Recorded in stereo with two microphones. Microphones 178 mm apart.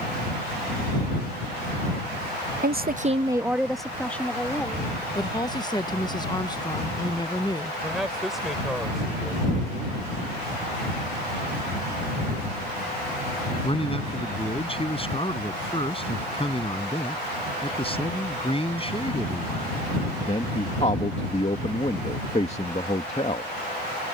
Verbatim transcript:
Insta-King may order the suppression of a limb. But Halsey said to Missus Armstrong, we never knew. Perhaps this may cause. Running up to the bridge, he was startled at first and coming on deck at the sudden green shade everywhere. Then he hobbled to the open window facing the hotel.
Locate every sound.
2.6 s a woman speaking: 60° right (ahead or behind); by 5.0 s 15° left (ahead or behind)
5.2 s a woman speaking: 25° left (ahead or behind)
7.8 s a man speaking: centre (ahead or behind)
13.6 s a man speaking: 30° left (ahead or behind)
20.3 s a man speaking: 40° left (ahead or behind)